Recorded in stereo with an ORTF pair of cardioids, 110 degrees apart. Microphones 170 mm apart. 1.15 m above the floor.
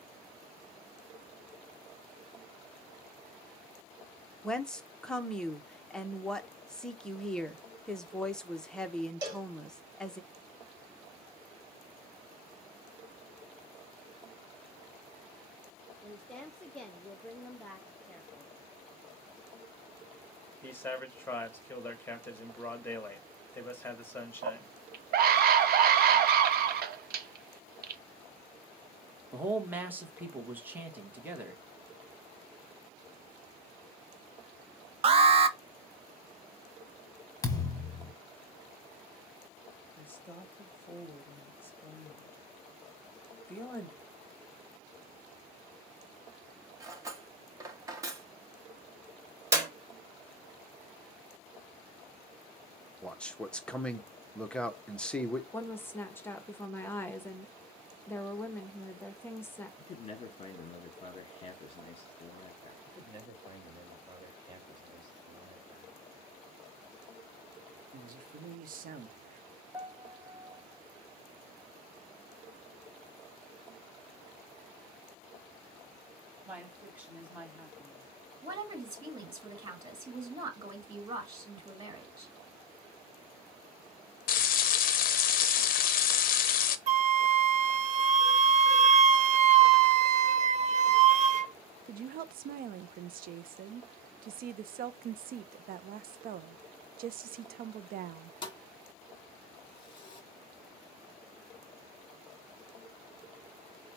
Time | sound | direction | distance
4.4 | a woman speaking | 5° left | 0.8 m
9.2 | a cowbell | 25° right | 1.9 m
16.0 | a woman speaking | 5° left | 0.7 m
20.6 | a man speaking | 15° left | 1.6 m
24.4 | a scream | 60° right | 1.0 m
29.3 | a man speaking | 10° right | 1.1 m
35.0 | an alarm | 35° right | 0.7 m
37.4 | a thud | 20° left | 1.7 m
40.0 | a woman speaking | 10° left | 1.6 m
46.8 | cutlery clinking | 20° right | 1.0 m
49.5 | a clap | 20° right | 1.8 m
53.0 | a man speaking | 5° left | 0.8 m
55.5 | a woman speaking | 10° left | 1.1 m
59.8 | a man speaking | 35° left | 1.5 m
62.9 | a man speaking | 25° right | 1.7 m
67.9 | a man speaking | 50° right | 0.9 m
69.7 | a piano | 5° right | 0.9 m
76.5 | a woman speaking | 10° right | 1.8 m
78.4 | a woman speaking | 25° right | 2.0 m
84.3 | frying | 60° left | 0.6 m
86.9 | a flute | 45° right | 0.7 m
91.9 | a woman speaking | 60° right | 0.6 m
98.4 | a thud | 30° left | 1.5 m